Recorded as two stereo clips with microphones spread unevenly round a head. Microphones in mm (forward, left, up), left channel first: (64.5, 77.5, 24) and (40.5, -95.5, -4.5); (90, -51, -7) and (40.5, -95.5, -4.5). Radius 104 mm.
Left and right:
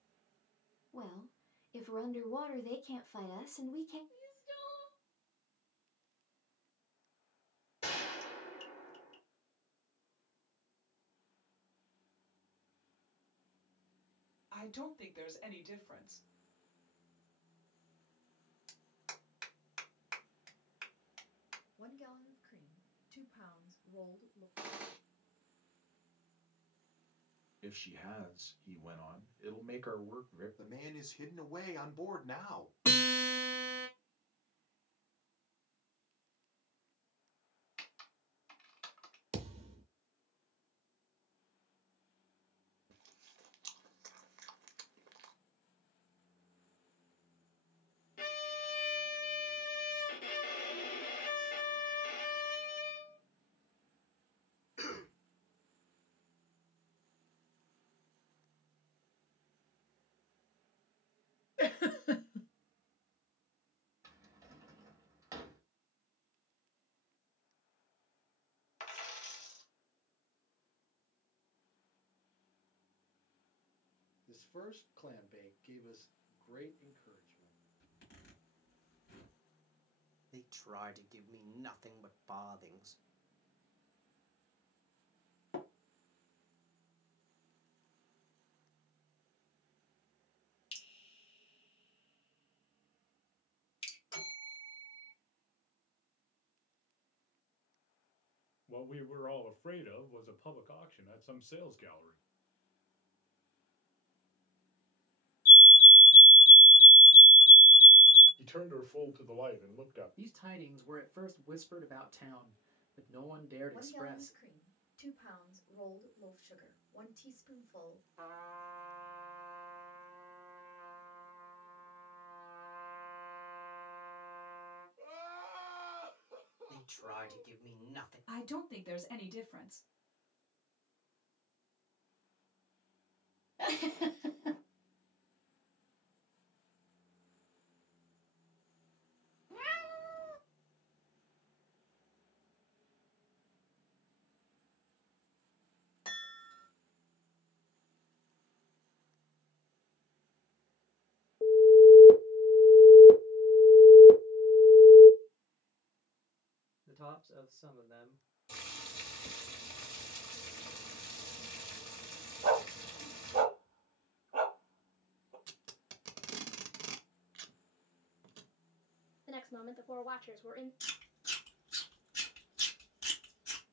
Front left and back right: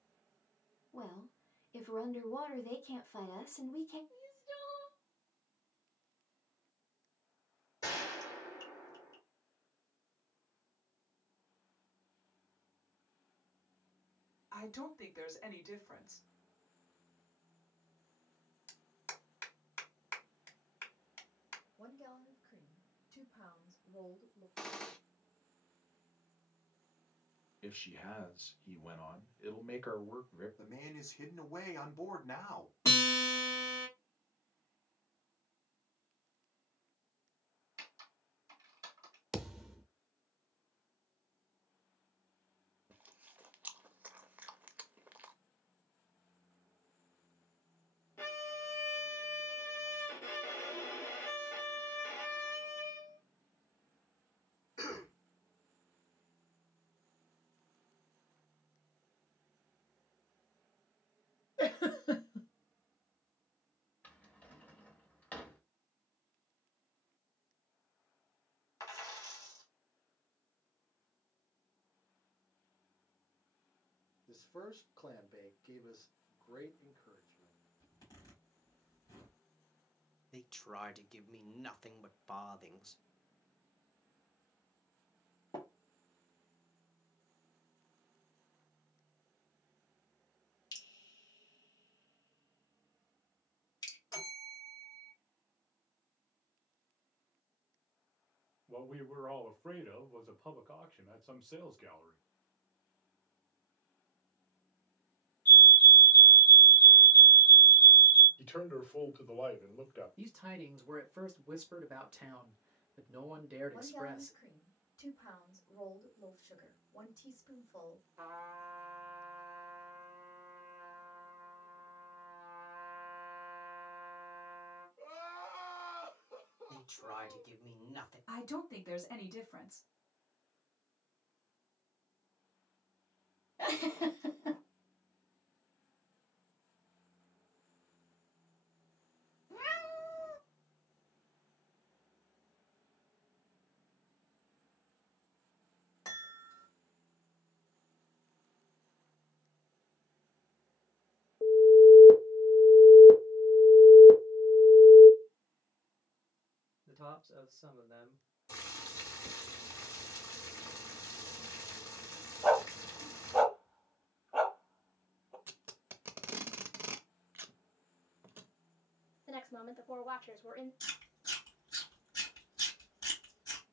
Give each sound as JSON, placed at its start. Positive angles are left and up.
{"t": 0.9, "sound": "a woman speaking", "azimuth_deg": 5, "distance_m": 1.1}
{"t": 4.1, "sound": "crying", "azimuth_deg": 40, "distance_m": 1.1}
{"t": 7.8, "sound": "a gunshot", "azimuth_deg": 20, "distance_m": 2.0}
{"t": 14.5, "sound": "a woman speaking", "azimuth_deg": 20, "distance_m": 2.5}
{"t": 18.7, "sound": "a clap", "azimuth_deg": -10, "distance_m": 1.8}
{"t": 21.8, "sound": "a woman speaking", "azimuth_deg": 75, "distance_m": 1.2}
{"t": 24.6, "sound": "a gunshot", "azimuth_deg": -30, "distance_m": 0.6}
{"t": 27.6, "sound": "a man speaking", "azimuth_deg": -25, "distance_m": 1.2}
{"t": 30.6, "sound": "a man speaking", "azimuth_deg": 15, "distance_m": 1.2}
{"t": 32.9, "sound": "a guitar", "azimuth_deg": 0, "distance_m": 1.3}
{"t": 37.8, "sound": "typing on a keyboard", "azimuth_deg": 175, "distance_m": 0.5}
{"t": 39.3, "sound": "a thud", "azimuth_deg": -65, "distance_m": 0.6}
{"t": 42.9, "sound": "chewing", "azimuth_deg": -75, "distance_m": 0.5}
{"t": 48.2, "sound": "a violin", "azimuth_deg": 70, "distance_m": 0.6}
{"t": 54.8, "sound": "a cough", "azimuth_deg": 30, "distance_m": 1.8}
{"t": 61.6, "sound": "a giggle", "azimuth_deg": 50, "distance_m": 0.5}
{"t": 64.0, "sound": "a drawer", "azimuth_deg": -25, "distance_m": 1.3}
{"t": 68.8, "sound": "a dropped coin", "azimuth_deg": 70, "distance_m": 1.0}
{"t": 74.3, "sound": "a man speaking", "azimuth_deg": 35, "distance_m": 1.1}
{"t": 77.8, "sound": "a zipper", "azimuth_deg": 55, "distance_m": 1.9}
{"t": 80.3, "sound": "a man speaking", "azimuth_deg": -40, "distance_m": 0.6}
{"t": 85.5, "sound": "tapping", "azimuth_deg": 70, "distance_m": 1.0}
{"t": 90.7, "sound": "dripping", "azimuth_deg": 20, "distance_m": 1.1}
{"t": 94.1, "sound": "a bell", "azimuth_deg": 15, "distance_m": 2.0}
{"t": 98.7, "sound": "a man speaking", "azimuth_deg": 130, "distance_m": 0.5}
{"t": 105.5, "sound": "a fire alarm", "azimuth_deg": 95, "distance_m": 1.5}
{"t": 108.4, "sound": "a man speaking", "azimuth_deg": -10, "distance_m": 1.8}
{"t": 110.2, "sound": "a man speaking", "azimuth_deg": -80, "distance_m": 0.7}
{"t": 113.7, "sound": "a woman speaking", "azimuth_deg": 45, "distance_m": 2.0}
{"t": 118.2, "sound": "a trumpet", "azimuth_deg": -130, "distance_m": 0.6}
{"t": 125.0, "sound": "crying", "azimuth_deg": -15, "distance_m": 1.2}
{"t": 126.7, "sound": "a man speaking", "azimuth_deg": 40, "distance_m": 2.0}
{"t": 128.3, "sound": "a woman speaking", "azimuth_deg": 20, "distance_m": 1.5}
{"t": 133.6, "sound": "a giggle", "azimuth_deg": 10, "distance_m": 2.0}
{"t": 139.5, "sound": "a cat meowing", "azimuth_deg": 0, "distance_m": 0.9}
{"t": 146.1, "sound": "a chime", "azimuth_deg": 25, "distance_m": 1.7}
{"t": 151.4, "sound": "an alarm", "azimuth_deg": 20, "distance_m": 0.5}
{"t": 156.9, "sound": "a man speaking", "azimuth_deg": -160, "distance_m": 0.6}
{"t": 158.5, "sound": "boiling", "azimuth_deg": 20, "distance_m": 2.5}
{"t": 162.4, "sound": "a dog barking", "azimuth_deg": -60, "distance_m": 0.9}
{"t": 165.5, "sound": "tape being pulled", "azimuth_deg": -80, "distance_m": 0.5}
{"t": 169.3, "sound": "a woman speaking", "azimuth_deg": 10, "distance_m": 1.4}
{"t": 170.8, "sound": "chewing", "azimuth_deg": 35, "distance_m": 2.0}